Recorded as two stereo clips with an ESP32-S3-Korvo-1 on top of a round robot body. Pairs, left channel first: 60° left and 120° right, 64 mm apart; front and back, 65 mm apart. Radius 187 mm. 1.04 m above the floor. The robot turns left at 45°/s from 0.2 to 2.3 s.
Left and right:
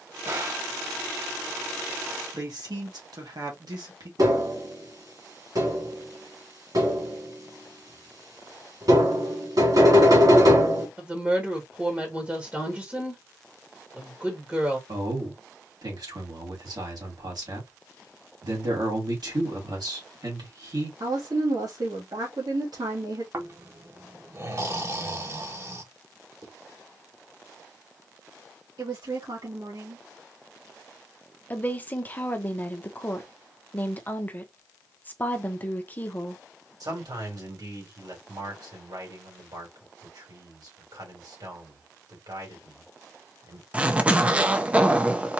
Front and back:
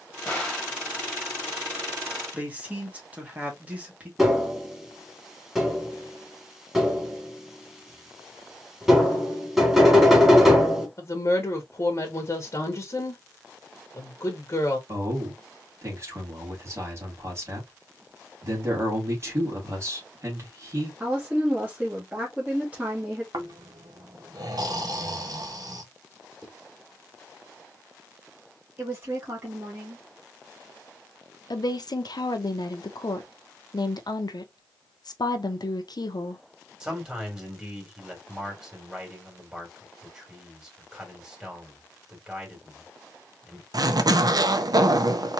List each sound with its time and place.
0.2 s a gunshot: 65° right, 2.5 m; by 0.7 s 85° right, 2.5 m
2.3 s a man speaking: 110° right, 2.5 m
4.2 s tapping: 95° right, 3 m
11.0 s a woman speaking: 50° right, 1.5 m
14.9 s a man speaking: 130° right, 3 m
21.0 s a woman speaking: 105° right, 2.5 m
23.3 s snoring: 160° right, 1.8 m
26.4 s a zipper: 105° right, 3 m
28.8 s a woman speaking: 120° right, 2.5 m
31.5 s a woman speaking: 5° right, 1.0 m
36.8 s a man speaking: 100° right, 3 m
43.7 s a zipper: 170° left, 0.9 m